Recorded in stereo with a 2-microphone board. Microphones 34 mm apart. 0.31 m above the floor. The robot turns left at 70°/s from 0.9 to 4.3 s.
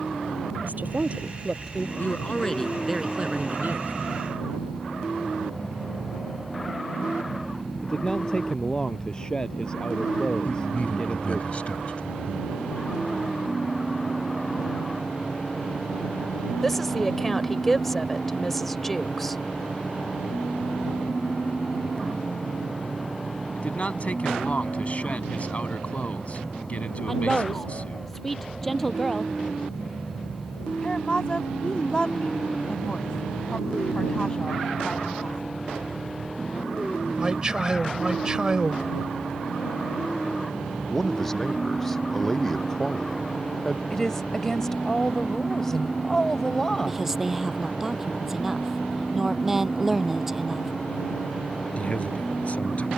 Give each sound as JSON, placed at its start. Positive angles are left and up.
{"t": 0.6, "sound": "a woman speaking", "azimuth_deg": -125}
{"t": 2.0, "sound": "a man speaking", "azimuth_deg": 55}
{"t": 7.8, "sound": "a man speaking", "side_deg": 20}
{"t": 10.4, "sound": "a man speaking", "side_deg": 40}
{"t": 16.6, "sound": "a woman speaking", "side_deg": 10}
{"t": 23.6, "sound": "a man speaking", "side_deg": 40}
{"t": 27.1, "sound": "a woman speaking", "side_deg": 10}
{"t": 30.8, "sound": "a woman speaking", "side_deg": 25}
{"t": 37.2, "sound": "a man speaking", "side_deg": -25}
{"t": 40.9, "sound": "a man speaking", "side_deg": 10}
{"t": 43.9, "sound": "a woman speaking", "side_deg": 15}
{"t": 46.9, "sound": "a woman speaking", "side_deg": -10}
{"t": 51.8, "sound": "a man speaking", "side_deg": 40}